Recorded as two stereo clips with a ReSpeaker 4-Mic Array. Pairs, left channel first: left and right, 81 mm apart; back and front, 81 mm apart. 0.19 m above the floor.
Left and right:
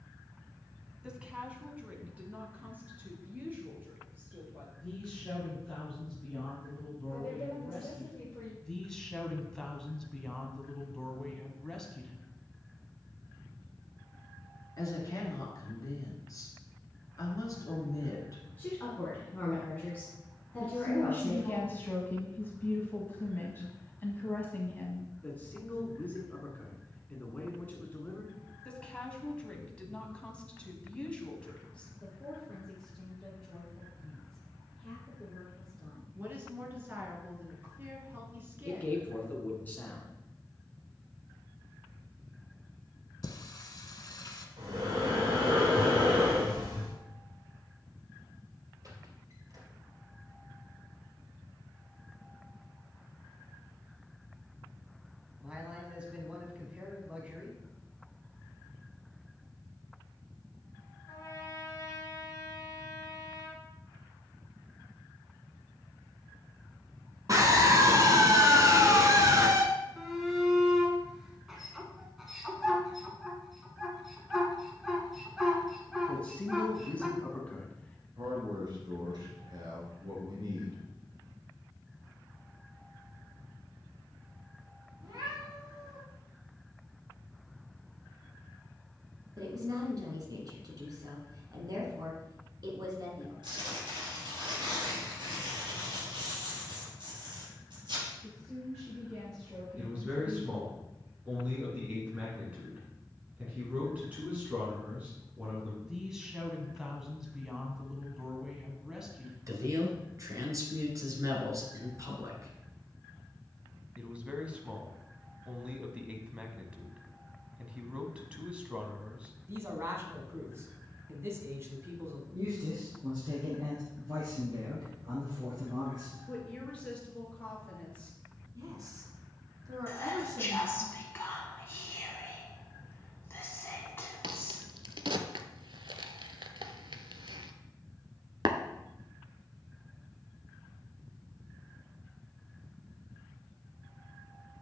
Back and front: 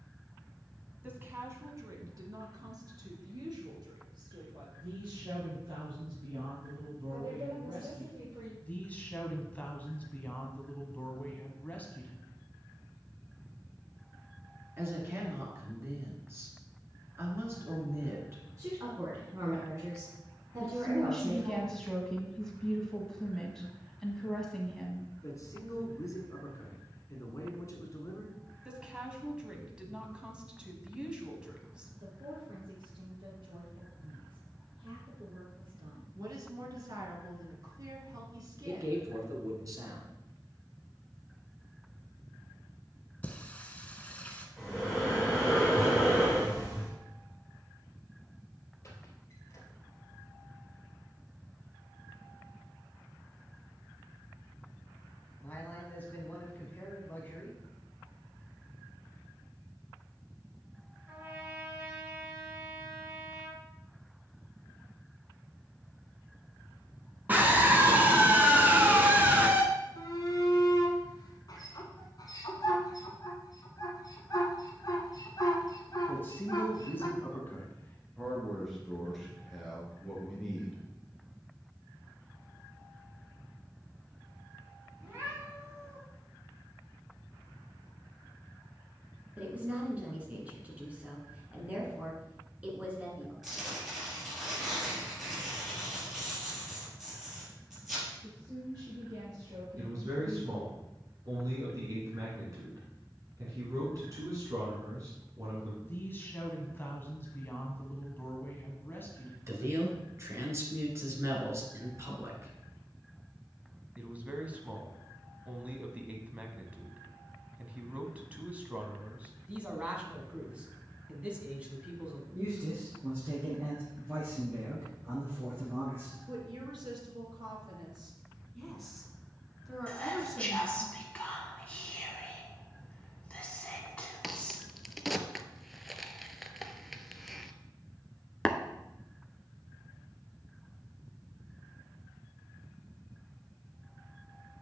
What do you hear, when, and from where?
1.0 s a woman speaking: 25° right, 1.1 m
4.8 s a man speaking: straight ahead, 3 m
7.1 s a woman speaking: 30° left, 3.5 m
8.6 s a man speaking: 160° left, 1.0 m
14.8 s a woman speaking: 55° left, 2.5 m
18.6 s a woman speaking: 30° left, 2 m
20.6 s a woman speaking: 105° left, 1.7 m
25.2 s a man speaking: 150° left, 1.9 m
28.6 s a woman speaking: 50° left, 1.3 m
32.0 s a woman speaking: straight ahead, 3 m
36.1 s a woman speaking: 30° right, 2 m
38.6 s a man speaking: 30° left, 2 m
43.2 s singing: 110° left, 0.8 m
44.6 s breathing: 85° right, 4 m
48.8 s a squeak: 125° right, 2 m
55.4 s a man speaking: 150° right, 1.3 m
61.1 s a trumpet: 55° left, 3 m
67.3 s a scream: 60° right, 1.6 m
70.0 s a shout: 175° right, 1.6 m
76.1 s a man speaking: 145° left, 1.5 m
78.2 s a man speaking: 90° right, 2.5 m
85.0 s a cat meowing: 60° right, 4 m
89.4 s a woman speaking: 70° right, 2.5 m
93.4 s tearing paper: 85° right, 3 m
98.2 s a woman speaking: 30° right, 3.5 m
99.8 s a man speaking: 25° right, 2.5 m
105.8 s a man speaking: 165° right, 1.6 m
109.5 s a man speaking: 50° right, 2 m
114.0 s a man speaking: 40° right, 1.0 m
119.5 s a man speaking: 65° right, 1.3 m
122.3 s a man speaking: 60° right, 3.5 m
126.3 s a woman speaking: 15° left, 2.5 m
128.6 s a woman speaking: 90° right, 2 m
129.9 s whispering: 120° left, 1.1 m
134.2 s a crack: 90° right, 0.5 m
138.4 s tapping: 100° right, 0.6 m